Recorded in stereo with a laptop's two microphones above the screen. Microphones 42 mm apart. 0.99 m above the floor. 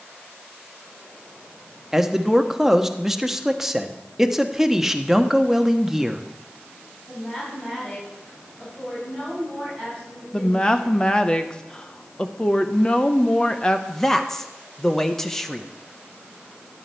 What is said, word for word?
As the door closed, Mister Slick said, "It's a pity she don't go well in gear." The mathematics afford no more F's. The mathematics afford no more F's. That's the way to shriek.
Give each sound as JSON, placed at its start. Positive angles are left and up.
{"t": 1.9, "sound": "a man speaking", "side_deg": -10, "distance_m": 1.1}
{"t": 7.1, "sound": "a woman speaking", "side_deg": 20, "distance_m": 6.5}
{"t": 10.3, "sound": "a woman speaking", "side_deg": 20, "distance_m": 0.7}
{"t": 13.9, "sound": "a man speaking", "side_deg": 10, "distance_m": 0.7}